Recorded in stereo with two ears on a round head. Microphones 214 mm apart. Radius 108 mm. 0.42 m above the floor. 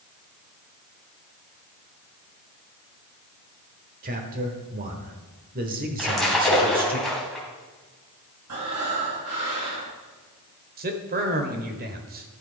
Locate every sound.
4.0 s a man speaking: 35° right (ahead or behind), 1.4 m
6.0 s a splash: centre (ahead or behind), 3 m
8.5 s breathing: 75° right (ahead or behind), 6 m
10.8 s a man speaking: 40° right (ahead or behind), 1.4 m